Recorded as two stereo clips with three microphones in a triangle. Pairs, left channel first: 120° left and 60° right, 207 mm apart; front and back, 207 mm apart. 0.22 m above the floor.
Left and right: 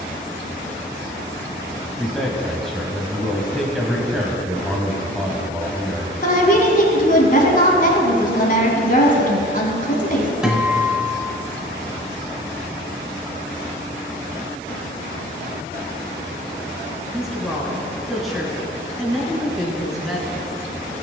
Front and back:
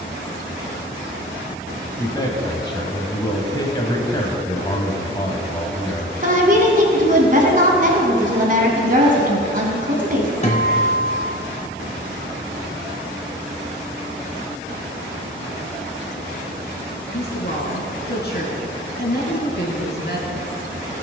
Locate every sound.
2.0 s a man speaking: 35° left, 1.1 m
6.2 s a woman speaking: 150° left, 1.9 m
10.4 s a guitar: 25° left, 1.5 m
17.1 s a woman speaking: 30° left, 3 m